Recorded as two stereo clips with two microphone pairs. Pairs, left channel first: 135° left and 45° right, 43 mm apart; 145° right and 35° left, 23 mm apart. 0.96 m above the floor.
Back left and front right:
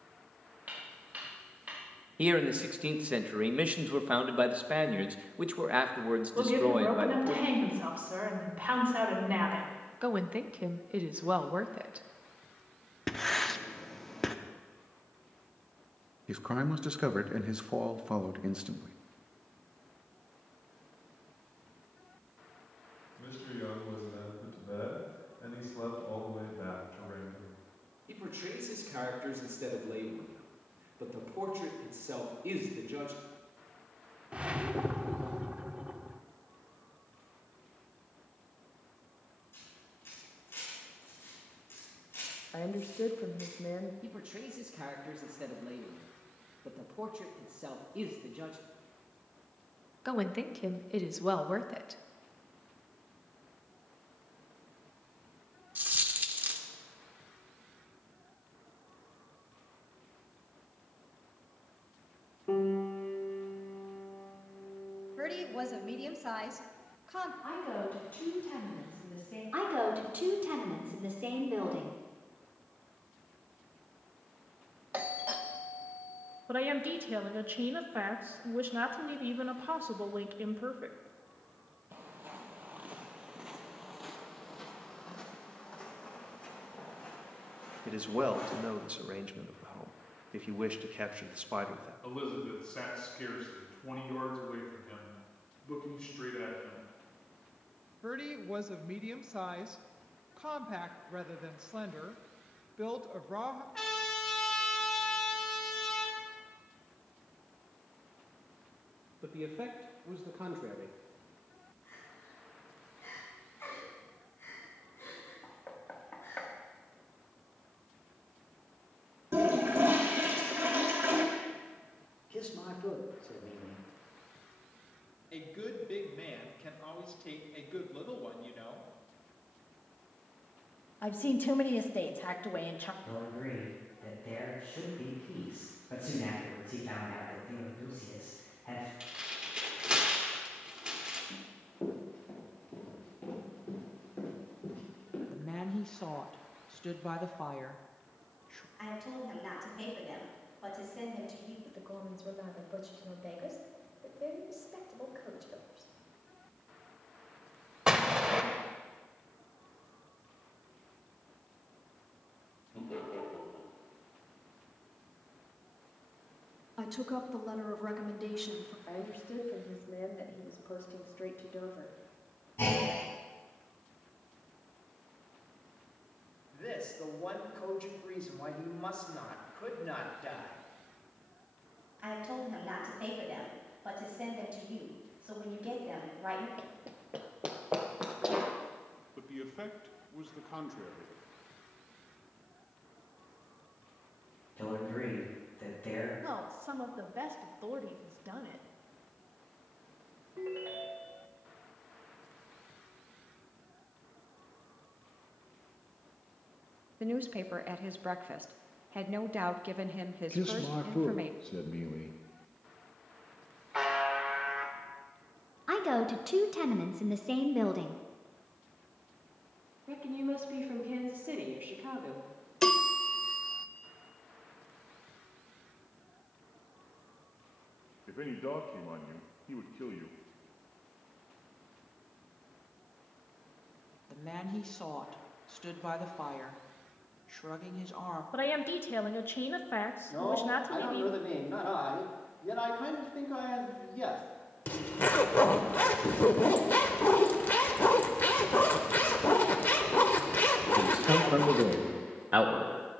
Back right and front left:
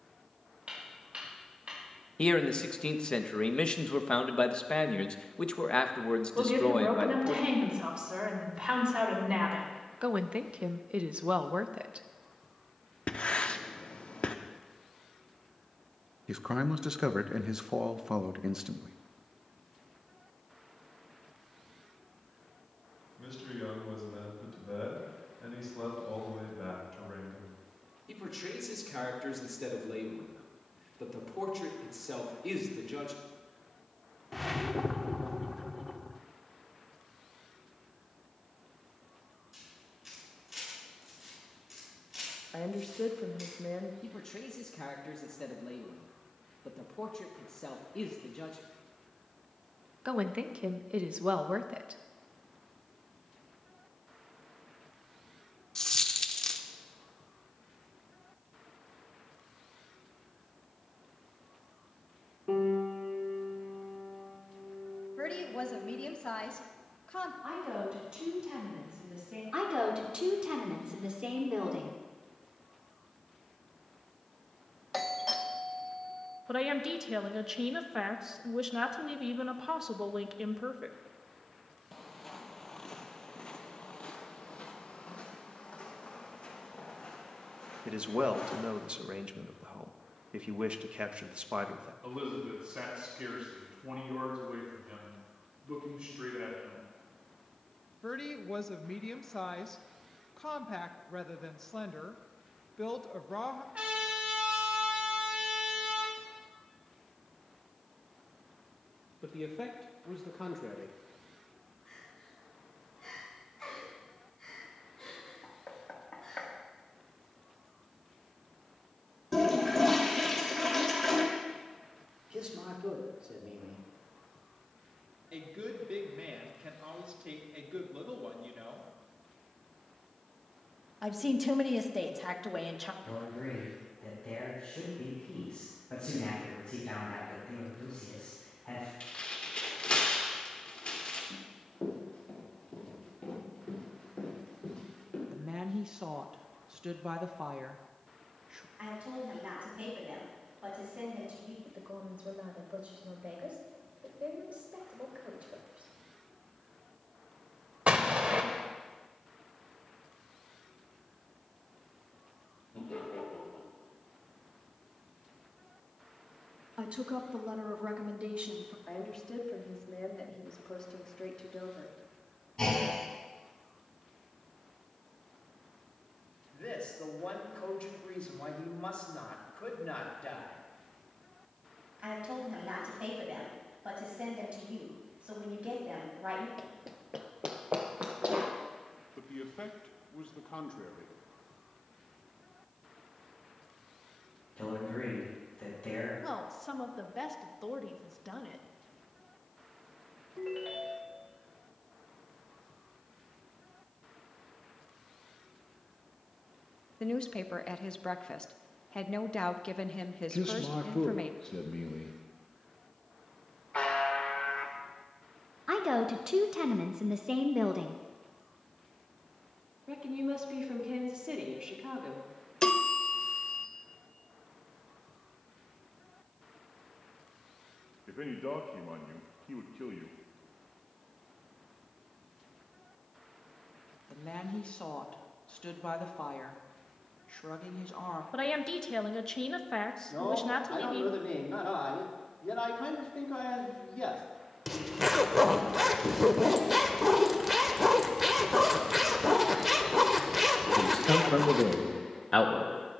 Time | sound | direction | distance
0.7 | footsteps | straight ahead | 4.5 m
2.2 | a man speaking | 100° right | 0.8 m
6.3 | a woman speaking | straight ahead | 3 m
10.0 | a woman speaking | 15° left | 0.7 m
13.1 | writing | 150° right | 0.7 m
16.3 | a man speaking | 15° left | 0.5 m
23.2 | a man speaking | 135° left | 5 m
28.1 | a man speaking | 50° right | 2.5 m
34.3 | a whoosh | 55° right | 0.5 m
39.5 | a camera shutter | 120° left | 7 m
42.5 | a woman speaking | 150° left | 1.1 m
44.0 | a man speaking | 95° right | 1.0 m
50.0 | a woman speaking | 50° left | 0.7 m
55.8 | a dropped coin | 85° right | 0.8 m
62.5 | a piano | 95° left | 1.5 m
65.2 | a woman speaking | 125° right | 1.2 m
67.4 | a woman speaking | 85° left | 6.5 m
69.5 | a woman speaking | straight ahead | 2.5 m
74.9 | a doorbell | 50° right | 1.0 m
76.5 | a woman speaking | 25° right | 1.0 m
81.9 | footsteps | 55° right | 1.8 m
87.8 | a man speaking | 15° left | 0.8 m
92.0 | a man speaking | 70° left | 3 m
98.0 | a woman speaking | 90° right | 0.6 m
103.7 | a trumpet | 60° left | 3 m
109.2 | a man speaking | 65° right | 0.8 m
111.8 | crying | 150° left | 6 m
115.4 | knocking | 170° right | 1.6 m
119.3 | a toilet flushing | 60° right | 3 m
122.3 | a man speaking | 80° left | 2.5 m
125.3 | a woman speaking | 75° left | 1.9 m
131.0 | a woman speaking | 120° left | 1.1 m
133.0 | a man speaking | 170° left | 4 m
139.0 | tearing paper | 115° right | 2.5 m
141.3 | running footsteps | 175° right | 5 m
145.3 | a woman speaking | 75° left | 0.6 m
148.8 | a woman speaking | 45° left | 7 m
151.7 | a woman speaking | 40° left | 4 m
157.9 | an explosion | 30° left | 1.2 m
162.7 | laughter | 170° right | 4.5 m
166.8 | a woman speaking | 45° left | 1.4 m
168.9 | a woman speaking | 160° left | 1.9 m
172.6 | a clunk | 155° left | 7.5 m
176.5 | a woman speaking | 165° right | 3 m
182.0 | a woman speaking | 15° left | 6 m
186.6 | running footsteps | 50° right | 1.1 m
189.2 | a man speaking | 130° right | 1.0 m
194.6 | a man speaking | straight behind | 7 m
196.2 | a woman speaking | 60° right | 1.2 m
200.4 | a ringtone | 45° right | 1.9 m
207.0 | a woman speaking | 90° right | 0.7 m
210.3 | a man speaking | 175° right | 0.8 m
213.7 | a buzzer | 120° right | 1.8 m
215.7 | a woman speaking | 40° left | 0.6 m
219.9 | a woman speaking | 10° right | 2.0 m
222.6 | a bell | 170° right | 0.7 m
228.1 | a man speaking | 135° left | 0.9 m
234.1 | a woman speaking | 155° right | 1.0 m
238.3 | a woman speaking | 155° left | 0.8 m
240.1 | a man speaking | 175° right | 2 m
244.7 | a zipper | 120° left | 1.0 m
250.8 | a man speaking | 85° right | 0.8 m